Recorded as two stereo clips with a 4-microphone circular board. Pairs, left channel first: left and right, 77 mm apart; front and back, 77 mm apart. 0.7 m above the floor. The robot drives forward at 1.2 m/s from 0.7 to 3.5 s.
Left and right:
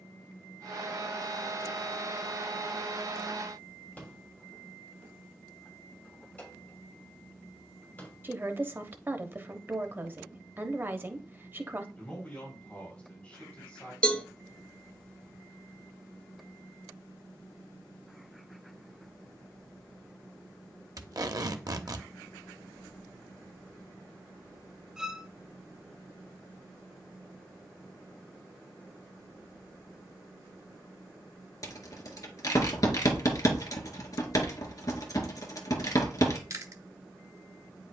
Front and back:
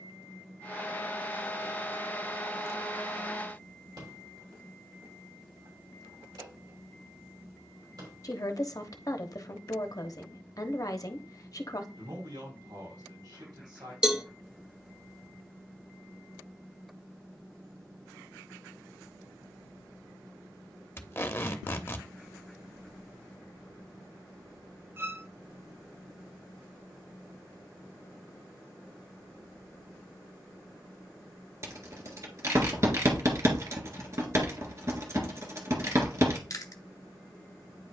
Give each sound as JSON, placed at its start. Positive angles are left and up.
{"t": 4.0, "sound": "a rattle", "azimuth_deg": 160, "distance_m": 3.0}
{"t": 8.2, "sound": "a woman speaking", "azimuth_deg": -30, "distance_m": 0.9}
{"t": 12.0, "sound": "a man speaking", "azimuth_deg": 165, "distance_m": 4.0}
{"t": 14.0, "sound": "a cowbell", "azimuth_deg": 120, "distance_m": 0.7}
{"t": 21.0, "sound": "tape being pulled", "azimuth_deg": -60, "distance_m": 0.7}
{"t": 25.0, "sound": "a violin", "azimuth_deg": -165, "distance_m": 0.7}
{"t": 31.6, "sound": "a rattle", "azimuth_deg": 130, "distance_m": 1.6}
{"t": 36.5, "sound": "chewing", "azimuth_deg": -45, "distance_m": 0.7}